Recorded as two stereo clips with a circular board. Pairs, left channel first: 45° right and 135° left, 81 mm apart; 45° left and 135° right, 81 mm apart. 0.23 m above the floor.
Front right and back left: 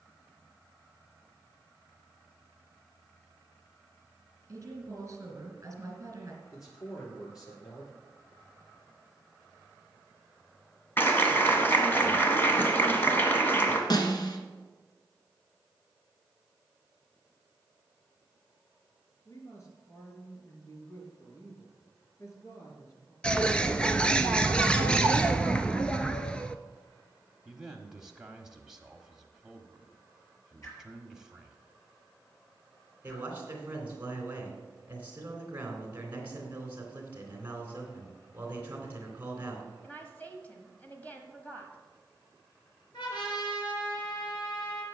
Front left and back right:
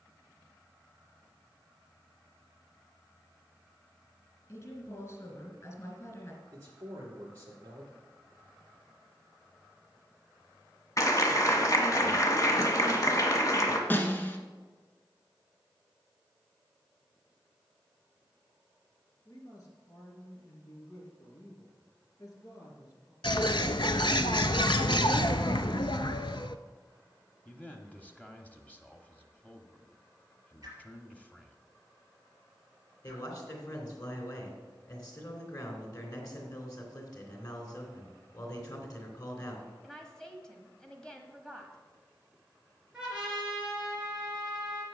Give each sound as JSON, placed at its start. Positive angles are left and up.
{"t": 4.5, "sound": "a woman speaking", "azimuth_deg": 90, "distance_m": 3.0}
{"t": 6.5, "sound": "a man speaking", "azimuth_deg": -80, "distance_m": 4.5}
{"t": 11.0, "sound": "a clap", "azimuth_deg": 15, "distance_m": 1.5}
{"t": 13.9, "sound": "a snare drum", "azimuth_deg": -20, "distance_m": 1.3}
{"t": 19.2, "sound": "a man speaking", "azimuth_deg": 5, "distance_m": 3.0}
{"t": 23.2, "sound": "a bird", "azimuth_deg": 35, "distance_m": 0.5}
{"t": 27.4, "sound": "a man speaking", "azimuth_deg": 65, "distance_m": 1.1}
{"t": 30.6, "sound": "a whoosh", "azimuth_deg": -95, "distance_m": 4.5}
{"t": 33.0, "sound": "a man speaking", "azimuth_deg": 70, "distance_m": 2.5}
{"t": 39.8, "sound": "a woman speaking", "azimuth_deg": -25, "distance_m": 1.4}
{"t": 42.9, "sound": "a trumpet", "azimuth_deg": -55, "distance_m": 4.0}